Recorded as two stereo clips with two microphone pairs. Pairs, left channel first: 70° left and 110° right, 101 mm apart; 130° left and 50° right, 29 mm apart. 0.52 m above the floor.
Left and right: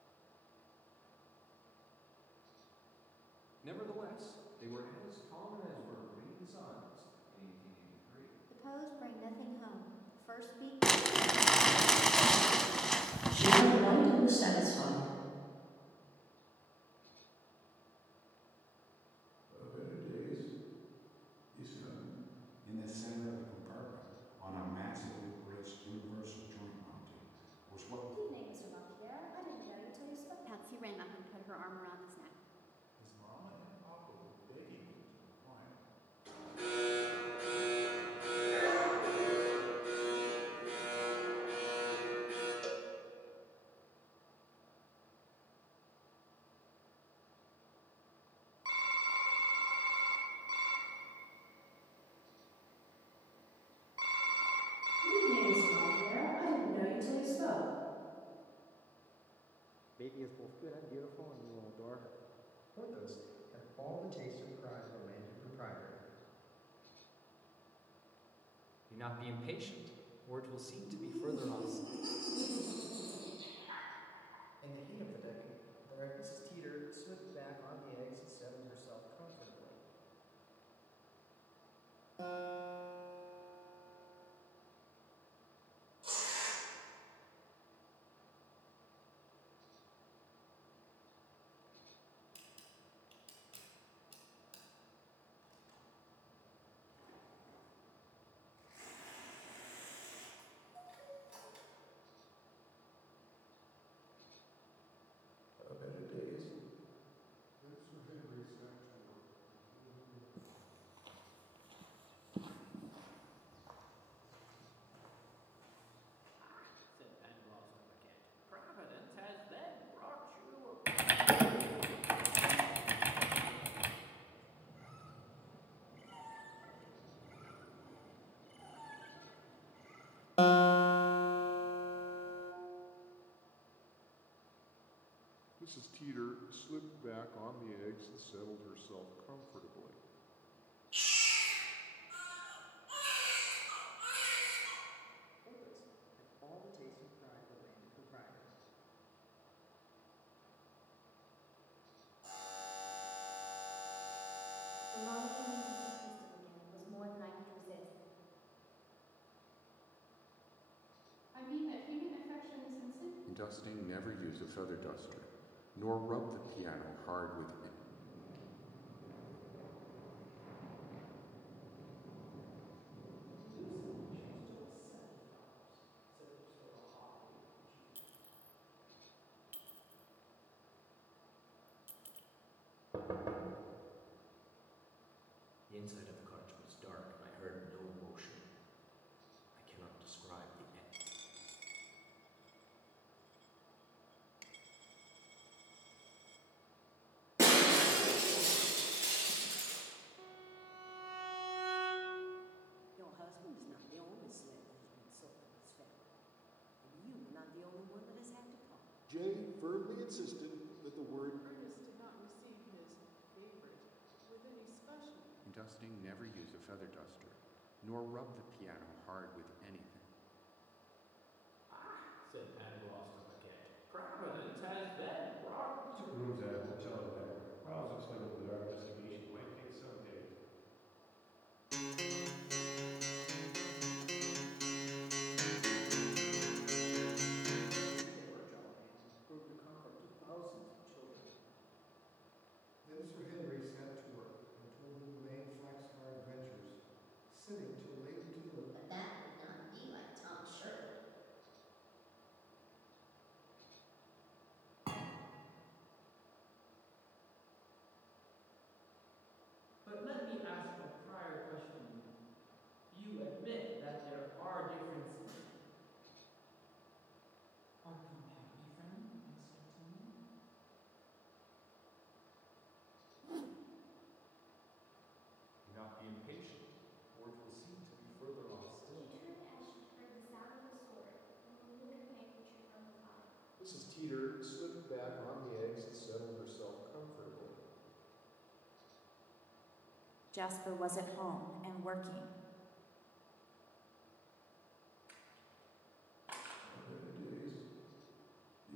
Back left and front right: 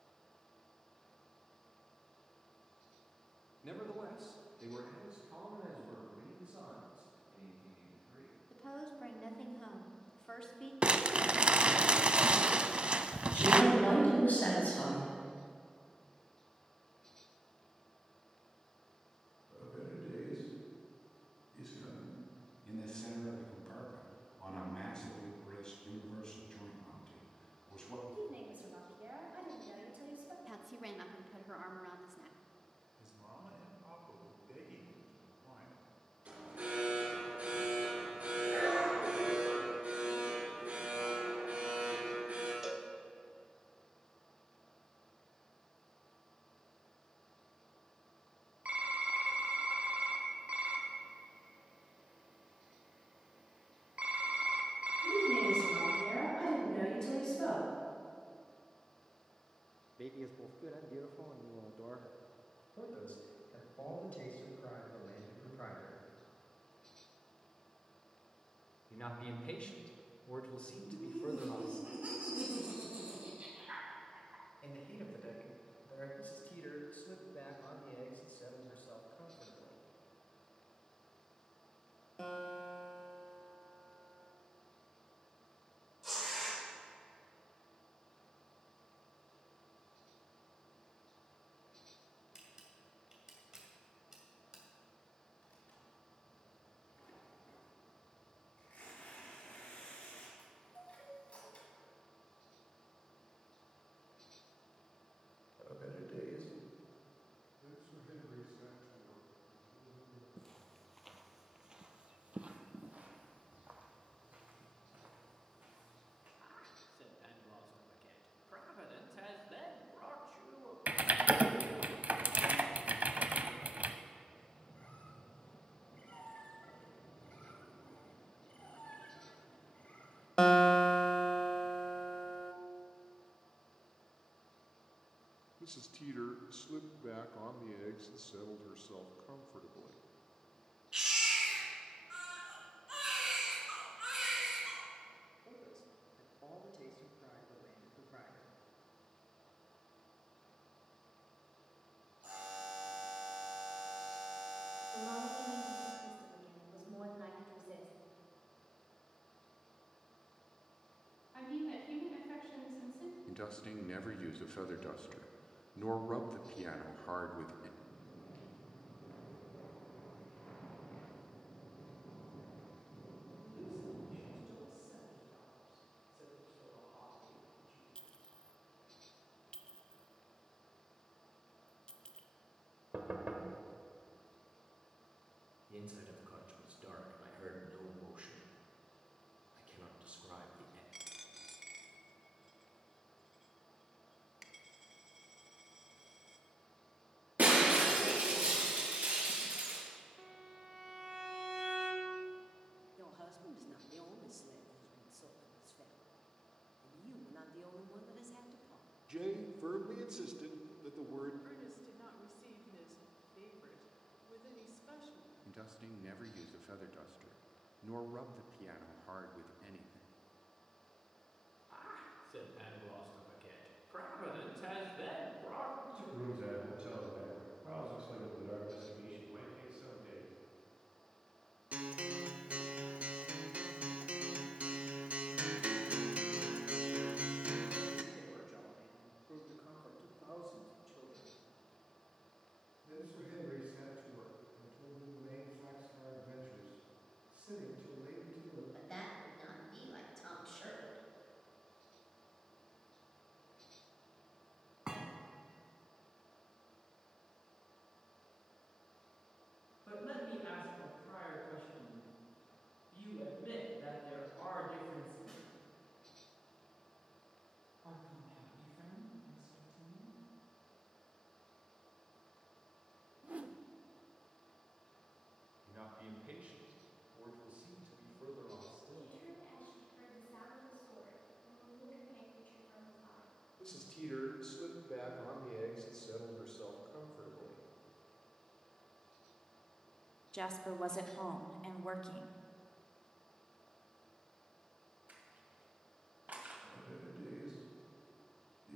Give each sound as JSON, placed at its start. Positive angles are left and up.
{"t": 3.6, "sound": "a man speaking", "azimuth_deg": 150, "distance_m": 1.3}
{"t": 8.5, "sound": "a woman speaking", "azimuth_deg": 90, "distance_m": 1.2}
{"t": 10.8, "sound": "crumpling", "azimuth_deg": -10, "distance_m": 0.5}
{"t": 13.3, "sound": "a woman speaking", "azimuth_deg": 135, "distance_m": 3.0}
{"t": 19.5, "sound": "a man speaking", "azimuth_deg": -140, "distance_m": 4.5}
{"t": 22.6, "sound": "a man speaking", "azimuth_deg": -165, "distance_m": 3.0}
{"t": 28.1, "sound": "a woman speaking", "azimuth_deg": -55, "distance_m": 2.5}
{"t": 30.4, "sound": "a woman speaking", "azimuth_deg": -120, "distance_m": 0.9}
{"t": 33.0, "sound": "a man speaking", "azimuth_deg": -110, "distance_m": 2.0}
{"t": 36.2, "sound": "an alarm", "azimuth_deg": -30, "distance_m": 5.0}
{"t": 42.6, "sound": "a cowbell", "azimuth_deg": -5, "distance_m": 1.0}
{"t": 48.6, "sound": "typing on a keyboard", "azimuth_deg": -75, "distance_m": 1.4}
{"t": 55.0, "sound": "a woman speaking", "azimuth_deg": -170, "distance_m": 5.0}
{"t": 60.0, "sound": "a man speaking", "azimuth_deg": 50, "distance_m": 0.7}
{"t": 62.8, "sound": "a man speaking", "azimuth_deg": 150, "distance_m": 2.5}
{"t": 68.9, "sound": "a man speaking", "azimuth_deg": 165, "distance_m": 1.5}
{"t": 70.8, "sound": "laughter", "azimuth_deg": -75, "distance_m": 4.5}
{"t": 74.6, "sound": "a man speaking", "azimuth_deg": 95, "distance_m": 2.5}
{"t": 76.2, "sound": "a man speaking", "azimuth_deg": 135, "distance_m": 1.7}
{"t": 82.2, "sound": "a guitar", "azimuth_deg": -160, "distance_m": 1.6}
{"t": 86.0, "sound": "tearing paper", "azimuth_deg": -135, "distance_m": 4.5}
{"t": 92.3, "sound": "a camera shutter", "azimuth_deg": -115, "distance_m": 2.0}
{"t": 95.4, "sound": "tearing paper", "azimuth_deg": 135, "distance_m": 3.5}
{"t": 100.4, "sound": "a chime", "azimuth_deg": 170, "distance_m": 2.0}
{"t": 105.6, "sound": "a man speaking", "azimuth_deg": 100, "distance_m": 2.0}
{"t": 107.6, "sound": "a man speaking", "azimuth_deg": -75, "distance_m": 3.0}
{"t": 110.4, "sound": "footsteps", "azimuth_deg": -165, "distance_m": 1.0}
{"t": 116.4, "sound": "a man speaking", "azimuth_deg": -125, "distance_m": 1.3}
{"t": 120.9, "sound": "typing on a keyboard", "azimuth_deg": -40, "distance_m": 0.6}
{"t": 124.3, "sound": "a squeak", "azimuth_deg": 155, "distance_m": 1.1}
{"t": 130.4, "sound": "a guitar", "azimuth_deg": 65, "distance_m": 0.8}
{"t": 135.6, "sound": "a man speaking", "azimuth_deg": 115, "distance_m": 0.7}
{"t": 140.9, "sound": "a baby crying", "azimuth_deg": -115, "distance_m": 3.0}
{"t": 145.4, "sound": "a man speaking", "azimuth_deg": 85, "distance_m": 1.3}
{"t": 152.2, "sound": "a buzzer", "azimuth_deg": -70, "distance_m": 3.5}
{"t": 154.9, "sound": "a woman speaking", "azimuth_deg": -5, "distance_m": 2.5}
{"t": 161.3, "sound": "a woman speaking", "azimuth_deg": -165, "distance_m": 4.0}
{"t": 163.3, "sound": "a man speaking", "azimuth_deg": 80, "distance_m": 0.9}
{"t": 167.8, "sound": "snoring", "azimuth_deg": 170, "distance_m": 2.5}
{"t": 173.4, "sound": "a woman speaking", "azimuth_deg": -115, "distance_m": 2.5}
{"t": 177.9, "sound": "a clink", "azimuth_deg": -175, "distance_m": 0.6}
{"t": 182.9, "sound": "knocking", "azimuth_deg": -65, "distance_m": 1.3}
{"t": 185.7, "sound": "a man speaking", "azimuth_deg": -35, "distance_m": 1.3}
{"t": 190.9, "sound": "a dropped coin", "azimuth_deg": -125, "distance_m": 0.7}
{"t": 197.4, "sound": "breaking glass", "azimuth_deg": -50, "distance_m": 5.0}
{"t": 200.2, "sound": "a violin", "azimuth_deg": -115, "distance_m": 1.4}
{"t": 203.0, "sound": "a woman speaking", "azimuth_deg": -135, "distance_m": 1.0}
{"t": 209.1, "sound": "a man speaking", "azimuth_deg": -100, "distance_m": 0.9}
{"t": 211.4, "sound": "a woman speaking", "azimuth_deg": -145, "distance_m": 1.4}
{"t": 215.4, "sound": "a man speaking", "azimuth_deg": -30, "distance_m": 0.6}
{"t": 221.7, "sound": "a man speaking", "azimuth_deg": -145, "distance_m": 1.6}
{"t": 225.8, "sound": "a man speaking", "azimuth_deg": -5, "distance_m": 3.5}
{"t": 231.7, "sound": "a guitar", "azimuth_deg": -15, "distance_m": 0.6}
{"t": 238.1, "sound": "a man speaking", "azimuth_deg": 25, "distance_m": 1.5}
{"t": 242.8, "sound": "a man speaking", "azimuth_deg": -20, "distance_m": 4.0}
{"t": 248.7, "sound": "a woman speaking", "azimuth_deg": -150, "distance_m": 3.5}
{"t": 254.9, "sound": "a thud", "azimuth_deg": -110, "distance_m": 1.4}
{"t": 259.9, "sound": "a man speaking", "azimuth_deg": 150, "distance_m": 5.0}
{"t": 265.3, "sound": "a snare drum", "azimuth_deg": -155, "distance_m": 3.0}
{"t": 267.8, "sound": "a woman speaking", "azimuth_deg": -20, "distance_m": 2.0}
{"t": 273.2, "sound": "a whoosh", "azimuth_deg": -70, "distance_m": 0.5}
{"t": 275.6, "sound": "a man speaking", "azimuth_deg": -50, "distance_m": 2.5}
{"t": 278.9, "sound": "a woman speaking", "azimuth_deg": 145, "distance_m": 4.5}
{"t": 283.6, "sound": "a man speaking", "azimuth_deg": 70, "distance_m": 1.8}
{"t": 290.3, "sound": "a woman speaking", "azimuth_deg": 95, "distance_m": 0.8}
{"t": 295.1, "sound": "crushing", "azimuth_deg": -40, "distance_m": 2.0}
{"t": 296.6, "sound": "a man speaking", "azimuth_deg": -115, "distance_m": 3.0}